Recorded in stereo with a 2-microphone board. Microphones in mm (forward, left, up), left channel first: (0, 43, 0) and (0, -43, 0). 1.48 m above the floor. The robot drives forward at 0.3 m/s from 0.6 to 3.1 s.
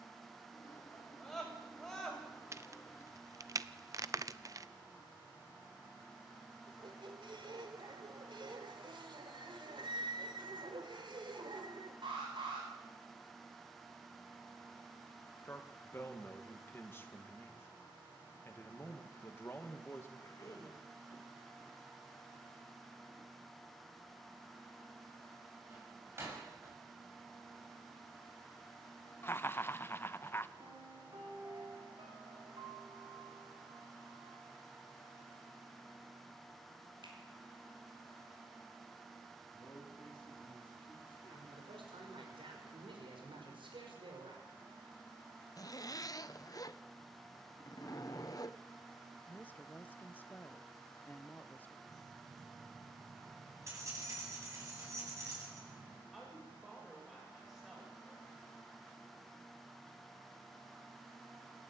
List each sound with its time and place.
0.9 s a scream: centre (ahead or behind), 8 m
2.5 s a crack: 35° right (ahead or behind), 0.7 m; by 4.7 s 40° right (ahead or behind), 0.6 m
6.7 s a squeak: 65° right (ahead or behind), 2.5 m
12.0 s an alarm: 75° right (ahead or behind), 9 m
15.4 s a man speaking: 25° left (ahead or behind), 2 m
20.2 s a cough: 40° left (ahead or behind), 5.5 m
25.7 s a door slam: 30° right (ahead or behind), 6 m
29.2 s laughter: 25° left (ahead or behind), 0.9 m
30.6 s a piano: 65° right (ahead or behind), 4.5 m
37.0 s a finger snap: 65° right (ahead or behind), 5.5 m
39.5 s a man speaking: 40° left (ahead or behind), 3.5 m
41.3 s a man speaking: 75° right (ahead or behind), 6 m
45.6 s a zipper: 45° left (ahead or behind), 0.6 m
49.3 s a woman speaking: 20° left (ahead or behind), 0.8 m
51.9 s keys jangling: 35° right (ahead or behind), 9 m
56.1 s a woman speaking: 5° right (ahead or behind), 7.5 m